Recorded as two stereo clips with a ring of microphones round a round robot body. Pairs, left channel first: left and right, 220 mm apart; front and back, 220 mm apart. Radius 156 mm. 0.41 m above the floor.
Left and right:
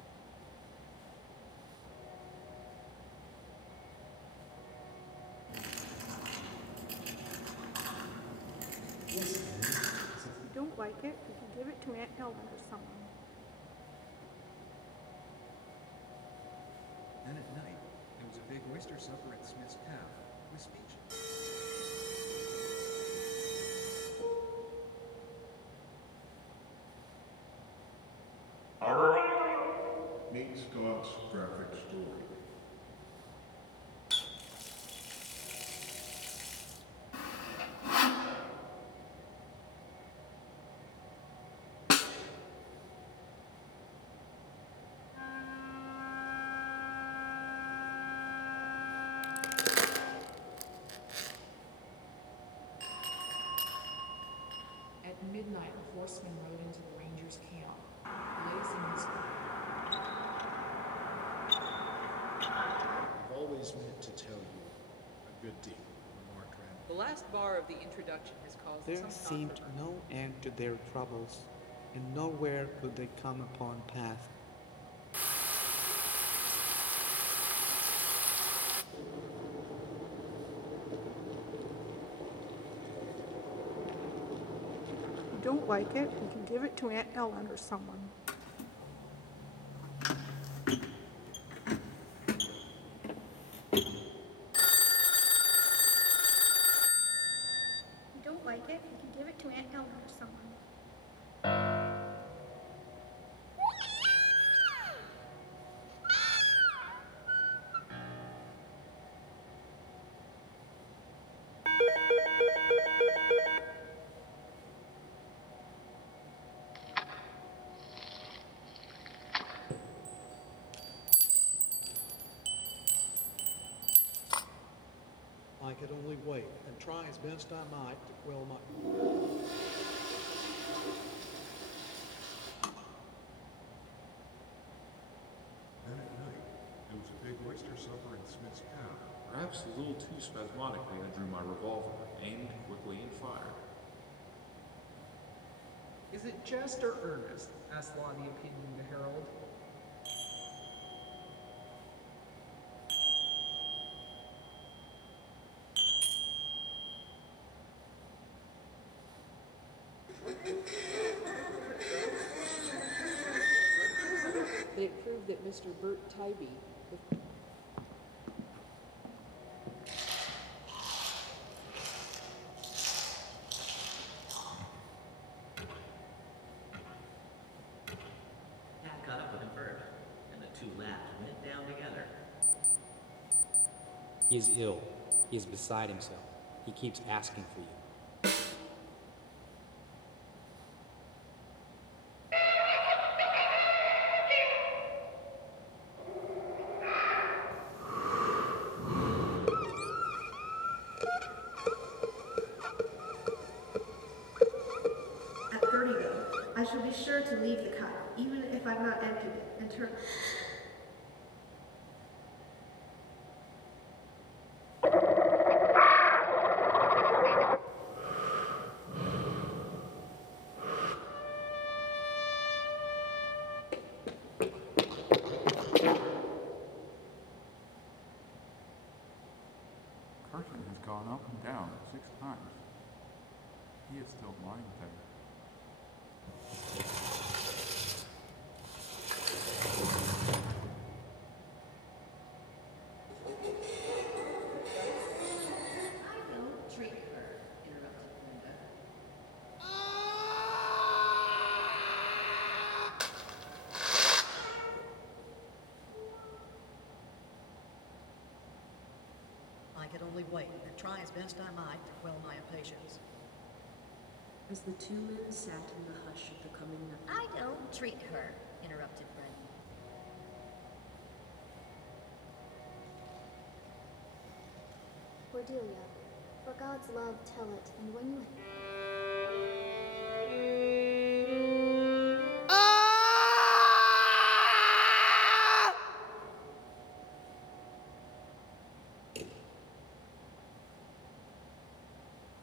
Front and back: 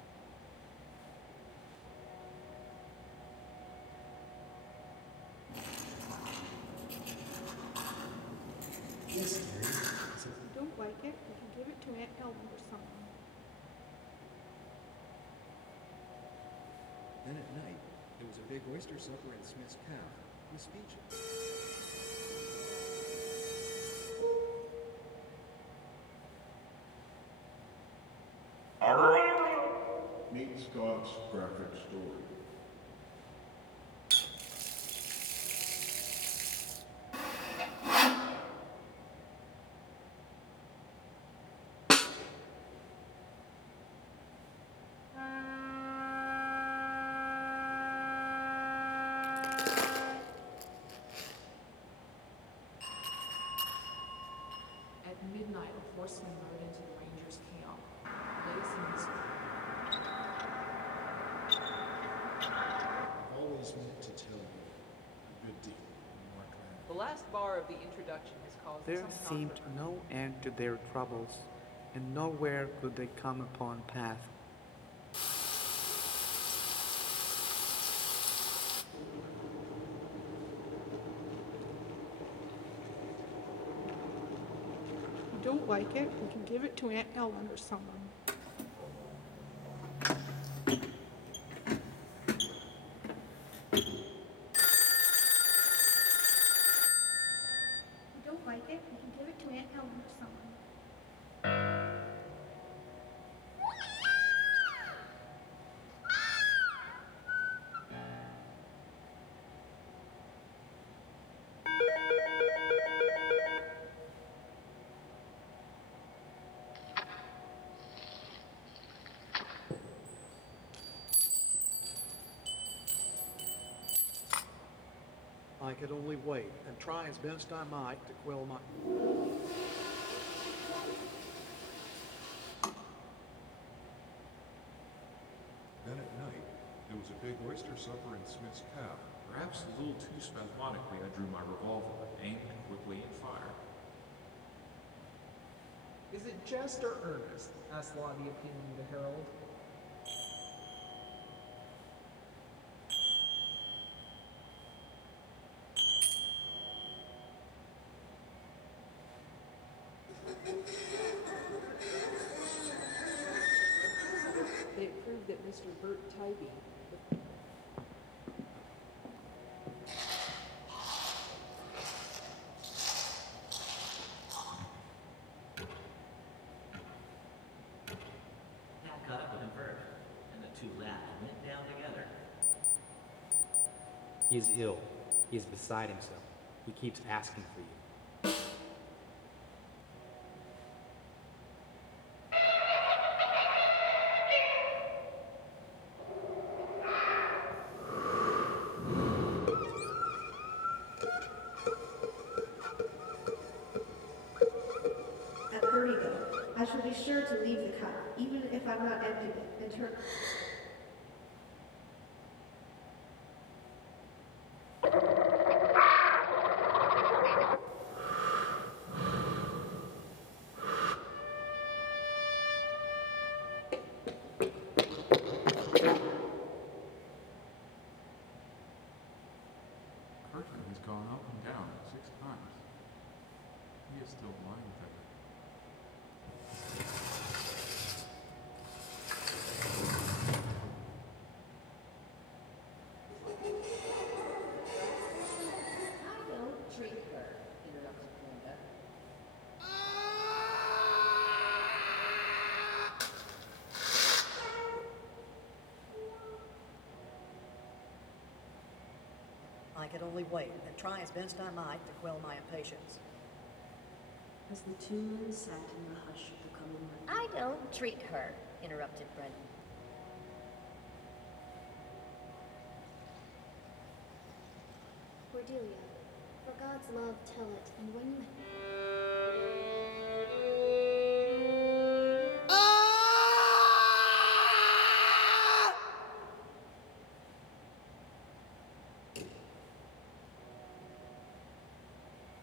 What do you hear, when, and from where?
5.5 s cutlery clinking: 75° right, 4.5 m
9.1 s a man speaking: 165° right, 1.9 m
10.4 s a woman speaking: 20° right, 1.1 m
17.2 s a man speaking: 50° left, 3.5 m
21.1 s an alarm: 60° right, 5.5 m
24.2 s a piano: 165° left, 1.2 m
28.8 s a dog barking: 175° right, 1.7 m
30.3 s a man speaking: 100° right, 6.5 m
34.1 s a running tap: straight behind, 0.5 m
37.1 s sawing: 90° left, 2.5 m
41.9 s a snare drum: 90° left, 1.1 m
45.1 s a flute: 95° left, 1.5 m
49.2 s a crack: 65° right, 1.6 m
52.8 s a doorbell: 65° right, 10 m
55.0 s a woman speaking: 40° right, 4.5 m
58.0 s a doorbell: 10° left, 5.5 m
63.2 s a man speaking: 5° right, 5 m
66.9 s a woman speaking: 85° right, 1.1 m
68.8 s a man speaking: 75° left, 1.0 m
75.1 s frying: 20° right, 0.9 m
78.9 s boiling: 20° right, 5 m
85.3 s a woman speaking: 25° left, 0.9 m
88.3 s footsteps: 115° left, 1.8 m; by 94.0 s 25° left, 2.5 m
94.5 s a phone ringing: 35° left, 0.7 m
98.1 s a woman speaking: 60° right, 2 m
101.4 s a piano: 20° left, 2 m
103.6 s a baby crying: 30° right, 0.8 m
107.9 s a piano: 105° right, 3 m
111.7 s a phone ringing: 45° right, 0.8 m
116.8 s keys jangling: straight ahead, 2.5 m
119.7 s a chime: 90° right, 3.5 m
124.3 s cutlery clinking: 20° left, 0.7 m
125.6 s a man speaking: 105° left, 1.0 m
128.7 s a toilet flushing: 60° right, 4.5 m
132.6 s tapping: 75° left, 1.9 m
135.8 s a man speaking: 100° left, 3 m
139.3 s a man speaking: 20° right, 4.5 m
146.1 s a woman speaking: 105° right, 1.6 m
150.1 s a chime: 100° right, 4.5 m
156.0 s keys jangling: 145° right, 0.8 m
160.1 s a squeak: 5° right, 2.5 m
164.7 s a woman speaking: 45° right, 1.1 m
167.1 s footsteps: 135° right, 0.5 m; by 170.5 s 85° right, 3 m
169.9 s chewing: 80° right, 7.5 m
174.5 s a cupboard door: 130° right, 3.5 m
178.8 s a man speaking: 55° right, 6.5 m
182.4 s an alarm clock: 5° left, 0.8 m
184.3 s a man speaking: 70° right, 0.8 m
188.2 s a snare drum: 65° right, 1.3 m
192.3 s a scream: 40° right, 8.5 m
196.0 s a bird: 50° right, 10 m
197.5 s breathing: 115° right, 9.5 m
199.5 s a scream: 5° left, 2.5 m
205.5 s a woman speaking: 75° right, 7.5 m
210.0 s a gasp: 110° right, 8.5 m
214.8 s a bird: 10° left, 0.6 m
217.7 s breathing: 150° right, 1.1 m
221.1 s a trumpet: 30° left, 2.5 m
223.7 s running footsteps: 50° left, 1.9 m; by 226.1 s 35° left, 4 m
230.2 s a man speaking: 10° right, 2.5 m
236.3 s a sliding door: 40° right, 1.9 m
243.1 s a squeak: 55° right, 5 m
246.0 s a woman speaking: 105° right, 7 m
249.6 s a scream: 35° left, 1.4 m
253.0 s crumpling: 5° right, 2 m
254.3 s a cat meowing: 135° right, 4 m
259.8 s a man speaking: 80° left, 2.5 m
264.5 s a woman speaking: 50° right, 4 m
267.1 s a woman speaking: 85° left, 2.5 m
269.4 s a child speaking: 85° right, 9.5 m
275.3 s a woman speaking: 25° left, 1.3 m
278.4 s a violin: 40° right, 9 m
282.5 s a scream: 10° left, 0.9 m
289.1 s a drawer: 25° right, 3 m